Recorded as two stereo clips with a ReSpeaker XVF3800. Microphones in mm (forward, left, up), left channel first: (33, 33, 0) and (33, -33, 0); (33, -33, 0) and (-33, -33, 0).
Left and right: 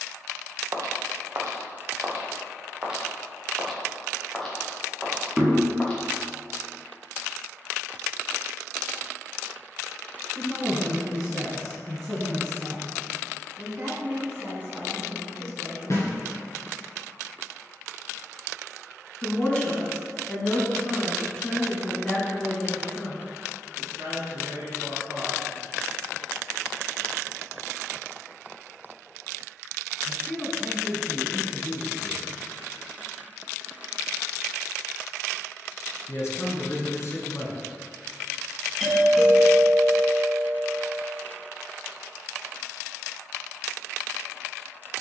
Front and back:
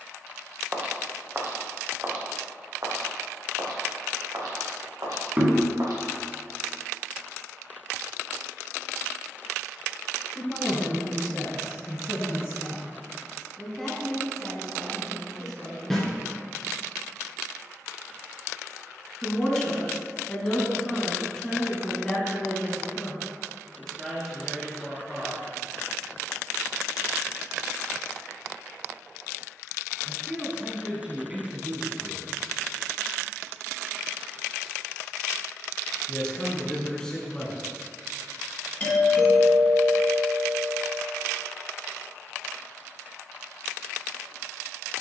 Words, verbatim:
Follow those steps until you stop. When that makes it satisfying, just let it continue. For more shots, at no time turn into a natural rhythm. The stripes are very far apart. I feel tempted to introduce you. He has come to visit her sick mother.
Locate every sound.
0.7 s footsteps: 115° right, 1.8 m; by 6.0 s 165° left, 4 m
5.4 s knocking: 160° right, 1.4 m
10.3 s a woman speaking: 15° right, 2.5 m
13.6 s a woman speaking: 85° right, 1.5 m
15.9 s a snare drum: 80° left, 1.9 m
19.2 s a woman speaking: 60° left, 1.1 m
23.8 s a man speaking: 85° right, 2 m
30.0 s a man speaking: 155° left, 1.3 m
36.1 s a man speaking: 75° left, 1.7 m
38.8 s a doorbell: 15° right, 1.8 m